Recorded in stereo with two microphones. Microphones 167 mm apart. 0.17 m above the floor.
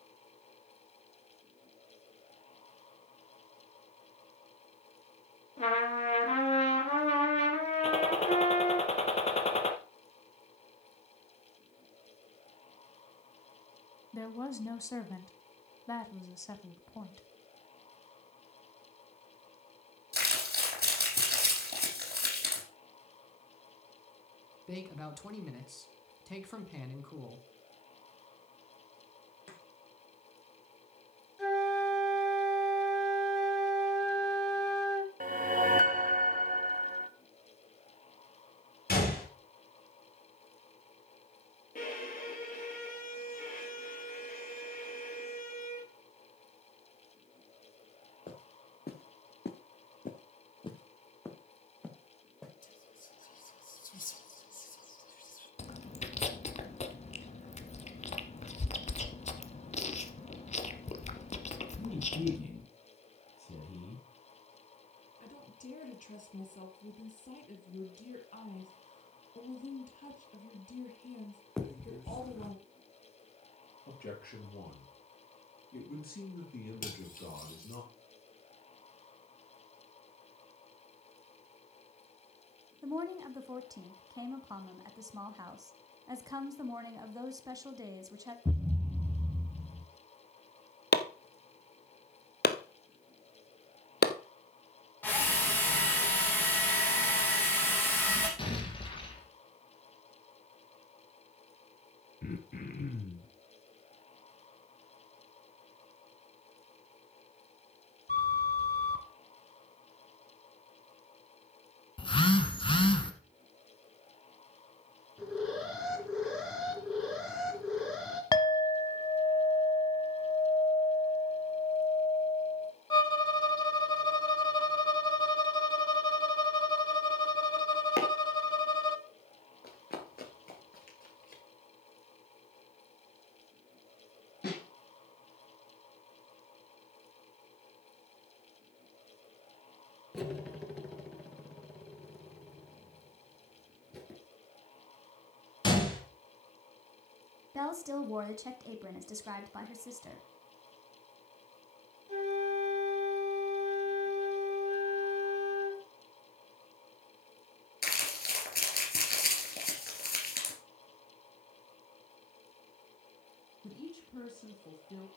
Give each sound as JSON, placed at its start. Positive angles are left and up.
{"t": 5.6, "sound": "a trumpet", "side_deg": 40, "distance_m": 3.0}
{"t": 7.8, "sound": "a gunshot", "side_deg": 40, "distance_m": 1.3}
{"t": 14.1, "sound": "a woman speaking", "side_deg": 20, "distance_m": 1.0}
{"t": 20.1, "sound": "crumpling", "side_deg": -75, "distance_m": 5.0}
{"t": 24.7, "sound": "a man speaking", "side_deg": 0, "distance_m": 1.8}
{"t": 29.5, "sound": "chopping", "side_deg": -80, "distance_m": 3.0}
{"t": 31.4, "sound": "a flute", "side_deg": 0, "distance_m": 2.0}
{"t": 35.2, "sound": "a whoosh", "side_deg": -55, "distance_m": 0.6}
{"t": 38.9, "sound": "a gunshot", "side_deg": 70, "distance_m": 4.5}
{"t": 41.8, "sound": "a violin", "side_deg": 55, "distance_m": 3.5}
{"t": 48.3, "sound": "footsteps", "side_deg": 55, "distance_m": 2.5}
{"t": 52.6, "sound": "whispering", "side_deg": 55, "distance_m": 1.6}
{"t": 55.6, "sound": "chewing", "side_deg": 45, "distance_m": 1.2}
{"t": 61.8, "sound": "a man speaking", "side_deg": 40, "distance_m": 4.0}
{"t": 65.2, "sound": "a woman speaking", "side_deg": 50, "distance_m": 2.5}
{"t": 71.6, "sound": "a finger snap", "side_deg": 0, "distance_m": 1.5}
{"t": 73.9, "sound": "a man speaking", "side_deg": 65, "distance_m": 5.0}
{"t": 76.8, "sound": "cutlery clinking", "side_deg": 55, "distance_m": 2.5}
{"t": 82.8, "sound": "a woman speaking", "side_deg": -20, "distance_m": 1.1}
{"t": 88.5, "sound": "a thud", "side_deg": -15, "distance_m": 1.2}
{"t": 90.9, "sound": "chopping", "side_deg": 80, "distance_m": 0.9}
{"t": 95.0, "sound": "a drill", "side_deg": 10, "distance_m": 3.0}
{"t": 98.4, "sound": "an explosion", "side_deg": 30, "distance_m": 3.5}
{"t": 102.2, "sound": "throat clearing", "side_deg": 60, "distance_m": 1.1}
{"t": 108.1, "sound": "a flute", "side_deg": -80, "distance_m": 1.1}
{"t": 112.0, "sound": "a phone buzzing", "side_deg": 30, "distance_m": 1.1}
{"t": 115.2, "sound": "an alarm", "side_deg": -5, "distance_m": 2.5}
{"t": 118.3, "sound": "a clink", "side_deg": 25, "distance_m": 0.7}
{"t": 122.9, "sound": "a violin", "side_deg": 25, "distance_m": 0.7}
{"t": 128.0, "sound": "chopping", "side_deg": 85, "distance_m": 1.8}
{"t": 129.6, "sound": "running footsteps", "side_deg": 70, "distance_m": 2.5}
{"t": 134.4, "sound": "a snare drum", "side_deg": 75, "distance_m": 5.5}
{"t": 140.1, "sound": "cutlery clinking", "side_deg": 0, "distance_m": 2.0}
{"t": 145.6, "sound": "a gunshot", "side_deg": 25, "distance_m": 2.5}
{"t": 147.5, "sound": "a woman speaking", "side_deg": -20, "distance_m": 1.2}
{"t": 152.1, "sound": "a flute", "side_deg": -45, "distance_m": 1.2}
{"t": 157.8, "sound": "crumpling", "side_deg": 65, "distance_m": 3.0}
{"t": 163.6, "sound": "a woman speaking", "side_deg": 25, "distance_m": 1.7}